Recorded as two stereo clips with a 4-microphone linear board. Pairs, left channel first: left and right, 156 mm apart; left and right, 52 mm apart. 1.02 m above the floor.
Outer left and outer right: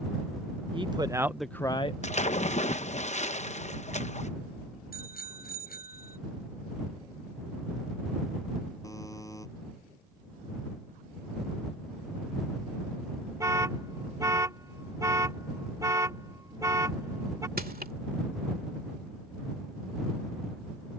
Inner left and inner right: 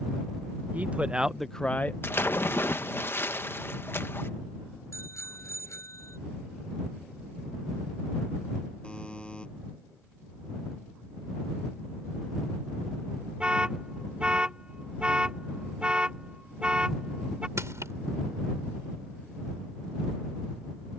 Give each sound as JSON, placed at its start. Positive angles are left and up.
{"t": 0.7, "sound": "a man speaking", "side_deg": -35}
{"t": 2.0, "sound": "a splash", "side_deg": 45}
{"t": 4.9, "sound": "a bicycle bell", "side_deg": 75}
{"t": 8.8, "sound": "a buzzer", "side_deg": 20}
{"t": 13.4, "sound": "an alarm", "side_deg": -20}
{"t": 17.6, "sound": "crushing", "side_deg": -70}